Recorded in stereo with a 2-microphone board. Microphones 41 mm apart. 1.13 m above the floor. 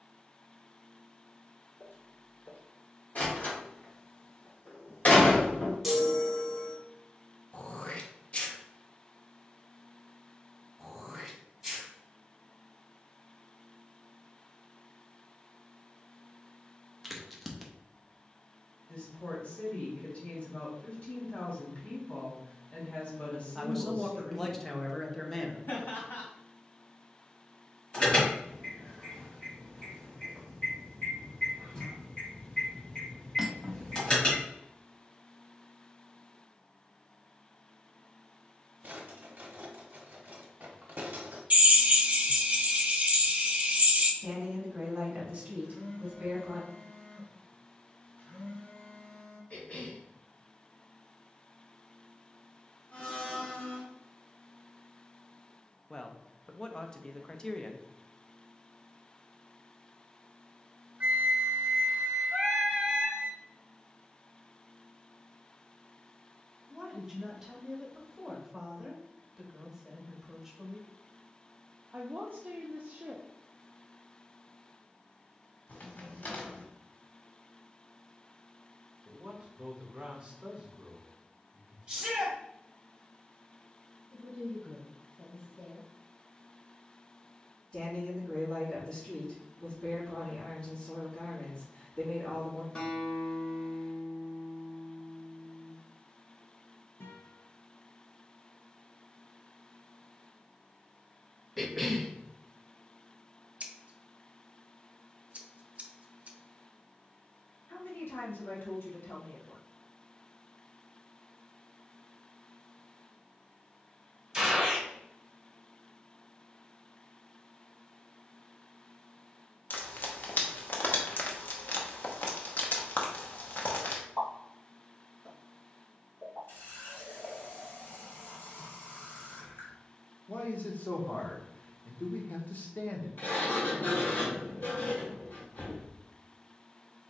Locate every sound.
1.8 s footsteps: 60° left (ahead or behind), 2 m
3.1 s a door slam: 45° left (ahead or behind), 2 m
5.8 s a chime: 5° right (ahead or behind), 1.1 m
7.5 s throat clearing: 35° left (ahead or behind), 0.6 m
10.8 s throat clearing: 5° right (ahead or behind), 2 m
17.0 s a crack: centre (ahead or behind), 0.8 m
18.9 s a woman speaking: 35° left (ahead or behind), 2.5 m
23.6 s a man speaking: 10° left (ahead or behind), 0.9 m
25.7 s laughter: 70° left (ahead or behind), 2 m
27.9 s an alarm: 25° left (ahead or behind), 2.5 m
33.4 s cutlery clinking: 10° right (ahead or behind), 0.5 m
38.8 s a drawer: 55° right (ahead or behind), 0.9 m
41.5 s a drill: 40° right (ahead or behind), 1.0 m
44.2 s a woman speaking: 40° right (ahead or behind), 1.7 m
45.6 s a phone buzzing: 50° left (ahead or behind), 2 m
49.5 s a cough: 40° left (ahead or behind), 1.4 m
52.9 s a blender: 60° left (ahead or behind), 2.0 m
55.9 s a man speaking: 20° left (ahead or behind), 0.6 m
61.0 s a flute: 45° right (ahead or behind), 0.8 m
62.3 s singing: 20° left (ahead or behind), 0.6 m
66.7 s a woman speaking: 15° right (ahead or behind), 1.2 m
71.9 s a woman speaking: 45° right (ahead or behind), 0.5 m
75.7 s a crack: 50° left (ahead or behind), 1.4 m
79.0 s a man speaking: 25° right (ahead or behind), 1.3 m
81.9 s a shout: 15° right (ahead or behind), 2.5 m
84.1 s a woman speaking: 40° left (ahead or behind), 1.1 m
87.7 s a woman speaking: 20° left (ahead or behind), 2.5 m
92.8 s a guitar: 25° left (ahead or behind), 1.2 m
97.0 s a guitar: 80° left, 0.9 m
101.6 s a cough: centre (ahead or behind), 0.5 m
103.6 s scissors: 40° right (ahead or behind), 0.7 m
107.7 s a woman speaking: 70° left (ahead or behind), 1.2 m
114.3 s a gunshot: 20° right (ahead or behind), 2 m
119.7 s frying: 55° left (ahead or behind), 0.8 m
124.2 s a pop: 30° left (ahead or behind), 1.8 m
126.5 s a running tap: 80° left, 1.7 m
130.3 s a man speaking: 45° left (ahead or behind), 0.9 m
133.2 s a sliding door: 65° left (ahead or behind), 1.9 m